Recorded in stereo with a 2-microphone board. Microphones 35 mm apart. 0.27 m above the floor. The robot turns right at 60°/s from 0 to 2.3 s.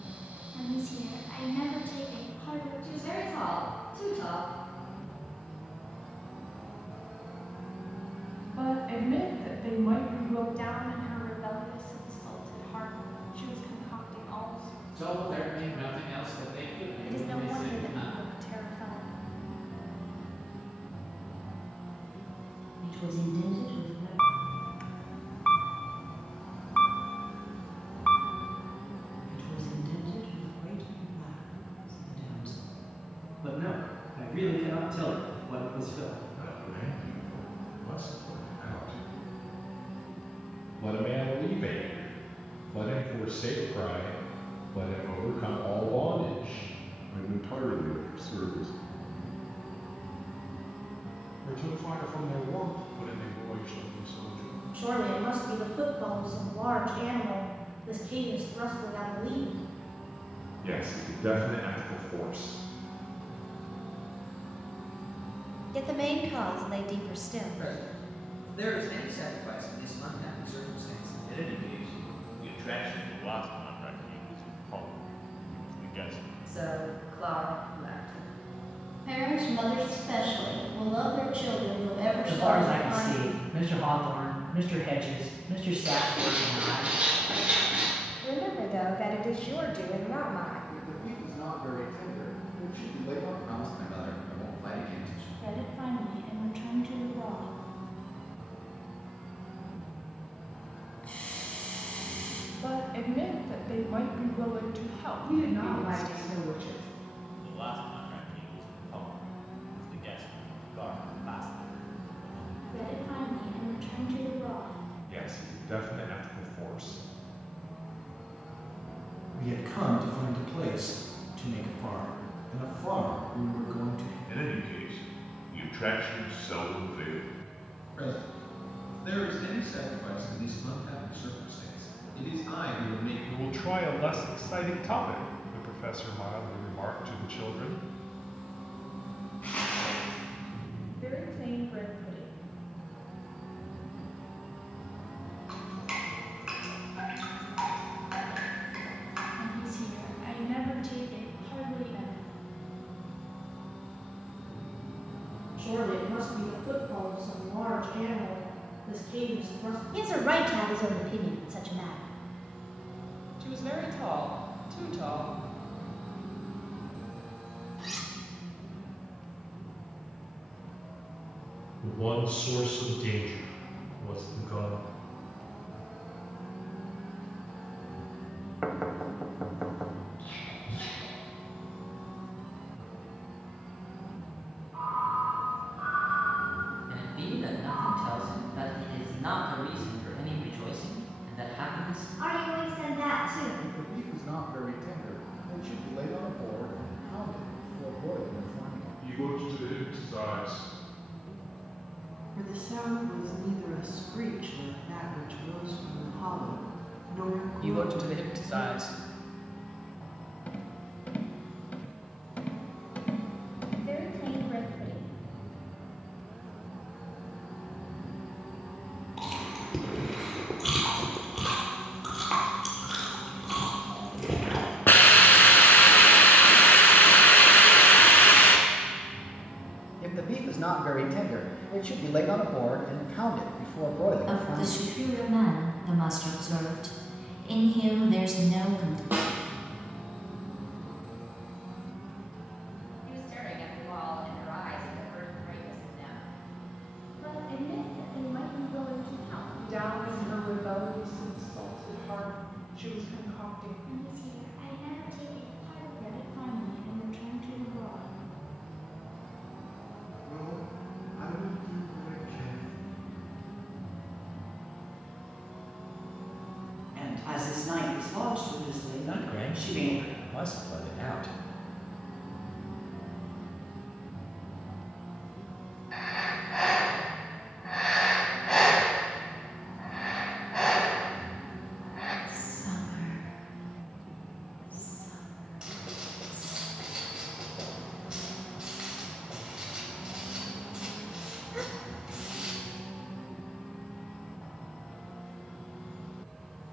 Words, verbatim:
Let me see it. I never take it. Hardwood. She was very tall. Too tall. But admit that they might have looked down on her rebellious, insulted heart. She was concocting all sorts of So there ain't trouble. nothing else that they could do. It is What do no you wonder say, that huh? people are terrified. It was indented with blood. It was indented with white and black, said the damsel. But no, I really cannot tell you with what it was filled. Well, then you must put it out. Let a man leave anger. Let him forsake pride. Let him overcome all bondage. I am entirely at your service. They took fire from their warmth, put in a boyish looking soldier. Surely it must be the footfall of some large animal. This cave is thrust without a lead. Yes, it's a definite active force. Yet the main cause lay deeper still. Present. If there is any sacrifice in this unhappy circumstance, at any rate, the attraction to Guatemala is appalling. It's the guessing. So, Clara left him. Parents, mothers especially, will love their children if they'll ever so far as I can see, Mister Hawthorne, Mister Hedges, Mister Saxworth, and I... Remember, though, that it is your doing, not mine. If the beef is not very tender, it should be laid on. Promise my mother I won't fight again. Shred it finely and return to the raw. But admit that they might be willing to help. We did not like his ill wishes. The last contract king was appalling. It's the guessing. Gar, basta. Thread it finely and return to the raw. Yes, it's a definite ethical force. We had come to find a place to make a farm, and a farm we were going to have. In any case, the attractions seldom fail. Present. If there is any sacrifice in this unhappy circumstance, it is I who would make... We will try a less exciting topic, the professor mildly remarked to the children. Very plain bread pudding. Let me see here. I never take it, hardly ever. Surely it must be the footfall of some large animal. This cave is thrust... He has a right to have his own opinion on such a matter. She was very tall. Too tall. The one source of danger was the gun. Can it be that nothing tells him that it is not a reason for any rejoicing, and that happiness... Are you going to send that too? If the beef is not very tender, it should be laid on a board and pounded before boiling or frying it. He looked to hypnotize. For the sound was neither a screech like that which rose from the hollow, nor a groan. He looked to hypnotize. Very plain bread pudding. If the beef is not very tender, it should be laid on a board and pounded before broiling or frying. Of the superior man, the master observed, in him there's no complaint. He was staring at the wall, and her eyes had a burning brightness in them. But admit that they might be willing to help. Down in her rebellious, insulted heart, she was concocting. Let me see here. I never take it. Hardly. Thread it finely and return to the raw. Well, I will do what I can for you. And as this knight was lodged with this lady, not grand, she may must let it out.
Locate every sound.
0.5 s a woman speaking: 20° right, 2.5 m; by 2.7 s 85° left, 2.5 m
2.8 s a woman speaking: 65° left (ahead or behind), 3 m
8.5 s a woman speaking: 35° right (ahead or behind), 1.9 m
10.6 s a woman speaking: 35° left (ahead or behind), 1.6 m
14.9 s a man speaking: centre (ahead or behind), 3 m
17.1 s a woman speaking: centre (ahead or behind), 1.1 m
22.8 s a woman speaking: 40° right (ahead or behind), 2.5 m
24.2 s a camera shutter: 30° left (ahead or behind), 0.7 m
29.3 s a woman speaking: 35° left (ahead or behind), 2.5 m
33.4 s a man speaking: 20° right (ahead or behind), 3 m
36.4 s a man speaking: 65° left (ahead or behind), 3.5 m
40.8 s a man speaking: 40° left (ahead or behind), 1.3 m
47.1 s a man speaking: 15° right (ahead or behind), 1.4 m
51.4 s a man speaking: 40° left (ahead or behind), 2.0 m
54.7 s a woman speaking: 55° right (ahead or behind), 3 m
60.6 s a man speaking: 65° right (ahead or behind), 2.5 m
65.7 s a woman speaking: 5° right (ahead or behind), 1.0 m
67.6 s a man speaking: 70° left (ahead or behind), 2.5 m
71.3 s a man speaking: 15° left (ahead or behind), 4 m
73.1 s a man speaking: 20° left (ahead or behind), 1.0 m
76.5 s a woman speaking: 30° right (ahead or behind), 3 m
79.1 s a woman speaking: 35° right (ahead or behind), 2.5 m
82.3 s a man speaking: 35° right (ahead or behind), 1.2 m
85.8 s writing: 50° right (ahead or behind), 4 m
88.2 s a woman speaking: 30° left (ahead or behind), 1.0 m
90.7 s a man speaking: 75° left (ahead or behind), 4 m
93.5 s a man speaking: 30° left (ahead or behind), 3.5 m
95.4 s a woman speaking: 20° right (ahead or behind), 1.6 m
101.0 s a running tap: 45° left (ahead or behind), 1.2 m
102.5 s a woman speaking: centre (ahead or behind), 1.3 m
105.2 s a woman speaking: 50° right (ahead or behind), 3.5 m
107.4 s a man speaking: centre (ahead or behind), 1.4 m
112.7 s a woman speaking: 15° right (ahead or behind), 2.5 m
115.1 s a man speaking: 20° right (ahead or behind), 1.6 m
119.3 s a man speaking: 15° right (ahead or behind), 2.5 m
124.3 s a man speaking: 40° left (ahead or behind), 1.6 m
128.0 s a man speaking: 55° left (ahead or behind), 3 m
133.3 s a man speaking: 30° left (ahead or behind), 1.0 m
139.4 s crumpling: 55° left (ahead or behind), 2 m
141.0 s a woman speaking: 10° left (ahead or behind), 1.3 m
145.5 s dripping: 25° right (ahead or behind), 2.5 m
149.4 s a woman speaking: 10° right (ahead or behind), 1.4 m
155.6 s a woman speaking: 75° right (ahead or behind), 3.5 m
159.9 s a woman speaking: 30° right (ahead or behind), 1.3 m
163.4 s a woman speaking: 25° right (ahead or behind), 1.4 m
167.8 s cutlery clinking: centre (ahead or behind), 1.2 m
171.8 s a man speaking: 40° left (ahead or behind), 2.5 m
178.6 s knocking: 15° right (ahead or behind), 0.6 m
180.2 s whispering: 60° left (ahead or behind), 3 m
184.7 s a ringtone: 50° right (ahead or behind), 3.5 m
186.9 s a man speaking: 40° right (ahead or behind), 2.5 m
192.2 s a woman speaking: 60° right (ahead or behind), 3 m
193.6 s a man speaking: 20° right (ahead or behind), 1.0 m
199.0 s a man speaking: 40° left (ahead or behind), 2.5 m
202.4 s a woman speaking: 45° right (ahead or behind), 1.7 m
207.6 s a man speaking: 20° right (ahead or behind), 1.1 m
210.5 s a rattle: 45° left (ahead or behind), 0.6 m
213.9 s a woman speaking: 30° left (ahead or behind), 1.3 m
219.2 s chewing: centre (ahead or behind), 2 m
224.9 s a hiss: 80° left, 0.8 m
230.0 s a man speaking: 35° left (ahead or behind), 1.1 m
234.3 s a woman speaking: 15° right (ahead or behind), 2 m
239.1 s a snare drum: 70° right (ahead or behind), 2.5 m
243.1 s a woman speaking: 35° left (ahead or behind), 2.5 m
247.1 s a woman speaking: 70° left (ahead or behind), 4 m
249.7 s a woman speaking: 15° right (ahead or behind), 1.4 m
253.9 s a woman speaking: 60° right (ahead or behind), 3 m
256.0 s a woman speaking: 10° right (ahead or behind), 1.9 m
260.3 s a man speaking: 70° left (ahead or behind), 4 m
266.9 s a woman speaking: 40° right (ahead or behind), 2.5 m
269.1 s a man speaking: 30° left (ahead or behind), 1.1 m
275.9 s breathing: 15° left (ahead or behind), 1.1 m
282.3 s whispering: 55° left (ahead or behind), 1.9 m
285.6 s writing: 25° right (ahead or behind), 1.5 m
291.5 s a gasp: 15° right (ahead or behind), 0.8 m